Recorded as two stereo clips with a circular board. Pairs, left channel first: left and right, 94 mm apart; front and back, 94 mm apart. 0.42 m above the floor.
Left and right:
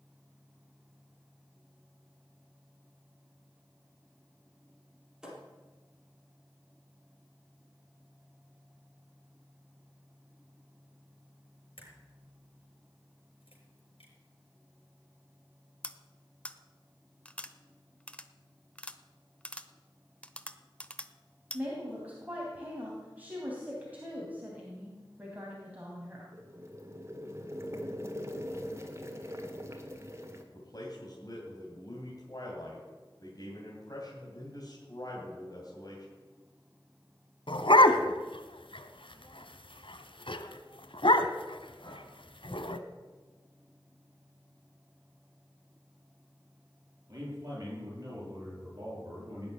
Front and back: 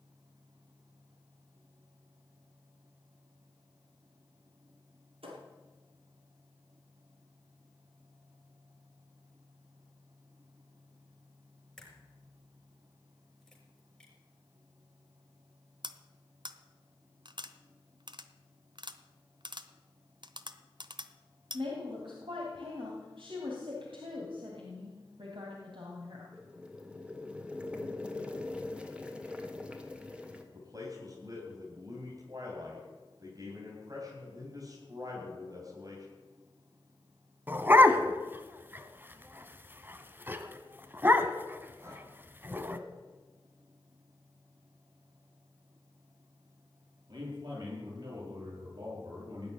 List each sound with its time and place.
5.2 s a thud: 175° right, 4 m
11.8 s a crack: 85° left, 6.5 m
15.8 s cutlery clinking: 165° left, 0.8 m
21.5 s a woman speaking: 160° right, 3 m
26.3 s boiling: 110° right, 1.6 m
30.5 s a man speaking: 135° left, 3 m
37.5 s a dog barking: 110° left, 1.1 m
41.8 s breathing: 120° left, 3 m
47.1 s a man speaking: 145° right, 8 m